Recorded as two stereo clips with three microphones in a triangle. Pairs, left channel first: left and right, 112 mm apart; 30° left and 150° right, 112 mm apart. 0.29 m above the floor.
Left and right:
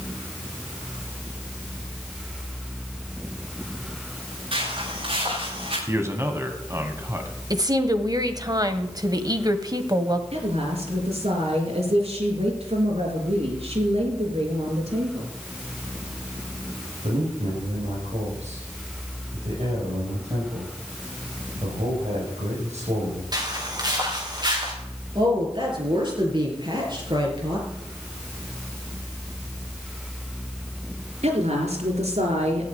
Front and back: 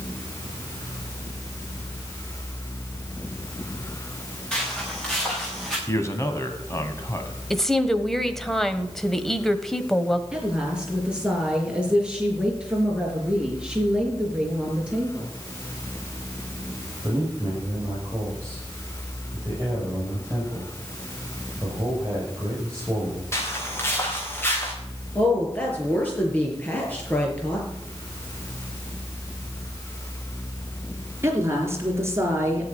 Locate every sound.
4.5 s footsteps: 55° right, 10 m; by 5.8 s 60° right, 9 m
5.9 s a man speaking: 30° right, 2.5 m
7.5 s a woman speaking: 55° right, 1.3 m
10.3 s a woman speaking: 70° right, 5 m
17.0 s a man speaking: 85° right, 9 m
23.3 s footsteps: 35° right, 4.5 m; by 24.7 s 40° right, 5.5 m
25.1 s a woman speaking: 45° right, 6 m
31.2 s a woman speaking: 85° right, 4 m